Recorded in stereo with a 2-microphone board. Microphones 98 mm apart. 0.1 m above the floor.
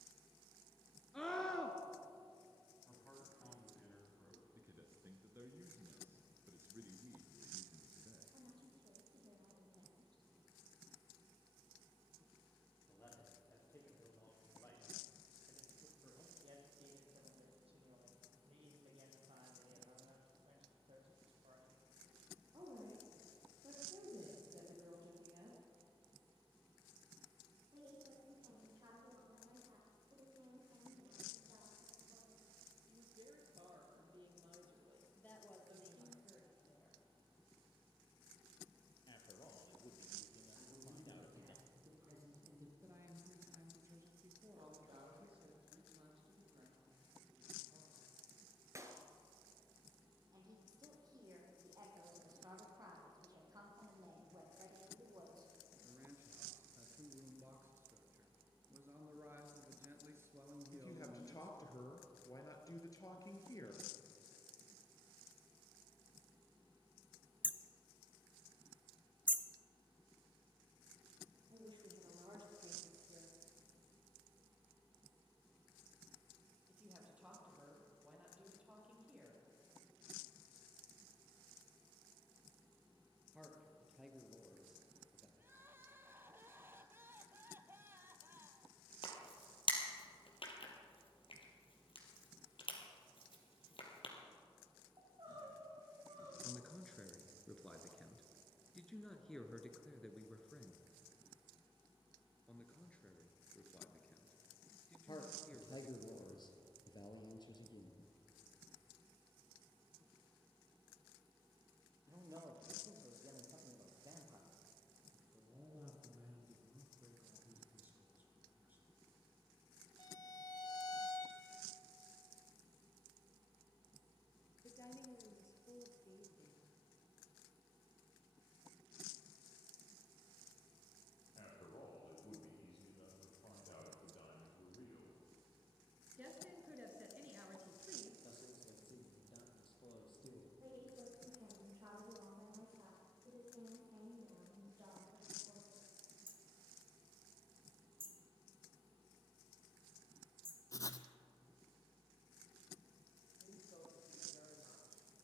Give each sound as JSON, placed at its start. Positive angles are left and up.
{"t": 1.1, "sound": "a scream", "side_deg": 5, "distance_m": 1.1}
{"t": 2.9, "sound": "a man speaking", "side_deg": 10, "distance_m": 5.5}
{"t": 4.5, "sound": "a man speaking", "side_deg": -25, "distance_m": 1.3}
{"t": 8.3, "sound": "a woman speaking", "side_deg": -50, "distance_m": 3.0}
{"t": 12.9, "sound": "a man speaking", "side_deg": 25, "distance_m": 4.0}
{"t": 16.4, "sound": "a man speaking", "side_deg": -70, "distance_m": 3.5}
{"t": 22.5, "sound": "a woman speaking", "side_deg": -45, "distance_m": 3.0}
{"t": 27.7, "sound": "a woman speaking", "side_deg": -45, "distance_m": 6.5}
{"t": 32.9, "sound": "a woman speaking", "side_deg": -55, "distance_m": 2.5}
{"t": 35.1, "sound": "a woman speaking", "side_deg": 15, "distance_m": 3.0}
{"t": 39.1, "sound": "a man speaking", "side_deg": 50, "distance_m": 1.9}
{"t": 40.5, "sound": "a man speaking", "side_deg": -35, "distance_m": 4.0}
{"t": 42.8, "sound": "a woman speaking", "side_deg": -30, "distance_m": 1.7}
{"t": 44.5, "sound": "a woman speaking", "side_deg": -65, "distance_m": 4.5}
{"t": 48.8, "sound": "a clap", "side_deg": -30, "distance_m": 1.2}
{"t": 50.3, "sound": "a woman speaking", "side_deg": -40, "distance_m": 4.5}
{"t": 55.8, "sound": "a man speaking", "side_deg": -25, "distance_m": 1.5}
{"t": 60.7, "sound": "a man speaking", "side_deg": 35, "distance_m": 1.8}
{"t": 67.4, "sound": "hammering", "side_deg": -15, "distance_m": 0.6}
{"t": 71.5, "sound": "a woman speaking", "side_deg": -50, "distance_m": 3.0}
{"t": 76.7, "sound": "a man speaking", "side_deg": -10, "distance_m": 4.0}
{"t": 83.3, "sound": "a man speaking", "side_deg": -5, "distance_m": 2.5}
{"t": 85.4, "sound": "crying", "side_deg": -20, "distance_m": 0.8}
{"t": 89.0, "sound": "a crack", "side_deg": 60, "distance_m": 2.5}
{"t": 95.0, "sound": "crying", "side_deg": -55, "distance_m": 5.0}
{"t": 96.4, "sound": "a man speaking", "side_deg": 5, "distance_m": 1.3}
{"t": 102.5, "sound": "a man speaking", "side_deg": 10, "distance_m": 1.5}
{"t": 105.1, "sound": "a man speaking", "side_deg": 45, "distance_m": 1.7}
{"t": 112.1, "sound": "a man speaking", "side_deg": -35, "distance_m": 2.0}
{"t": 115.1, "sound": "a man speaking", "side_deg": -15, "distance_m": 1.9}
{"t": 120.0, "sound": "a violin", "side_deg": 40, "distance_m": 1.7}
{"t": 124.6, "sound": "a woman speaking", "side_deg": 30, "distance_m": 1.8}
{"t": 131.3, "sound": "a man speaking", "side_deg": 70, "distance_m": 4.5}
{"t": 136.2, "sound": "a woman speaking", "side_deg": -15, "distance_m": 1.6}
{"t": 138.2, "sound": "a man speaking", "side_deg": 55, "distance_m": 3.5}
{"t": 140.6, "sound": "a woman speaking", "side_deg": -35, "distance_m": 5.5}
{"t": 146.3, "sound": "hammering", "side_deg": -60, "distance_m": 1.5}
{"t": 150.7, "sound": "writing", "side_deg": 35, "distance_m": 0.7}
{"t": 153.4, "sound": "a woman speaking", "side_deg": 70, "distance_m": 3.0}